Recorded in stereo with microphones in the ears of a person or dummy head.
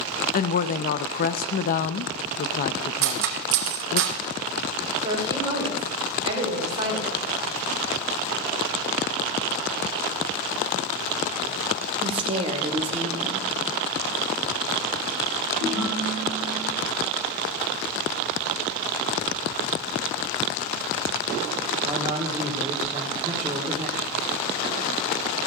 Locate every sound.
0.3 s a woman speaking: 50° left (ahead or behind), 0.6 m
3.0 s cutlery clinking: 60° right (ahead or behind), 0.9 m
5.0 s a woman speaking: 30° right (ahead or behind), 6 m
12.0 s a woman speaking: 35° right (ahead or behind), 2 m
15.6 s a ringtone: 75° left (ahead or behind), 5.5 m
21.8 s a man speaking: 15° right (ahead or behind), 2 m